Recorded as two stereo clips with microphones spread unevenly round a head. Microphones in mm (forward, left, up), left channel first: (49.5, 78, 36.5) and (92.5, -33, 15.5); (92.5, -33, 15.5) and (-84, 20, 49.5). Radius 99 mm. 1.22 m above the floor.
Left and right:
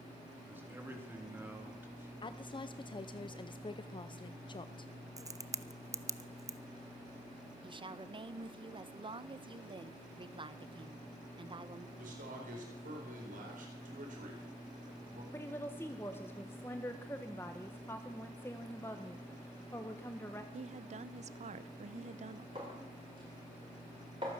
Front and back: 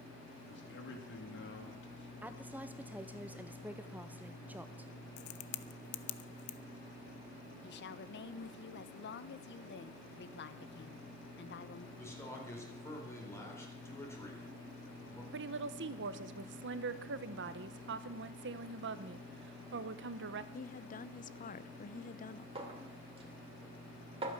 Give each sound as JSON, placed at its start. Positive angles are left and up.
{"t": 0.5, "sound": "a man speaking", "azimuth_deg": 5, "distance_m": 2.5}
{"t": 2.2, "sound": "a woman speaking", "azimuth_deg": 75, "distance_m": 0.6}
{"t": 5.2, "sound": "a crack", "azimuth_deg": -5, "distance_m": 0.7}
{"t": 7.6, "sound": "a woman speaking", "azimuth_deg": -30, "distance_m": 1.1}
{"t": 12.0, "sound": "a man speaking", "azimuth_deg": -95, "distance_m": 4.0}
{"t": 15.3, "sound": "a woman speaking", "azimuth_deg": -170, "distance_m": 1.0}
{"t": 20.5, "sound": "a woman speaking", "azimuth_deg": -60, "distance_m": 0.7}
{"t": 22.6, "sound": "a clink", "azimuth_deg": -140, "distance_m": 2.0}